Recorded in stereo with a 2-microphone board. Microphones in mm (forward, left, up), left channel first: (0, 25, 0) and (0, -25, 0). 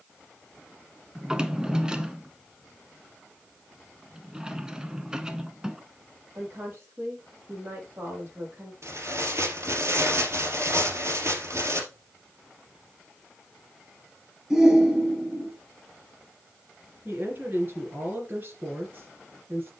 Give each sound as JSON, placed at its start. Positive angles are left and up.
{"t": 1.1, "sound": "a drawer", "side_deg": -15, "distance_m": 0.8}
{"t": 6.3, "sound": "a woman speaking", "side_deg": -50, "distance_m": 4.5}
{"t": 8.8, "sound": "tearing paper", "side_deg": -60, "distance_m": 2.5}
{"t": 14.5, "sound": "a shout", "side_deg": -10, "distance_m": 1.9}
{"t": 17.1, "sound": "a woman speaking", "side_deg": -40, "distance_m": 2.0}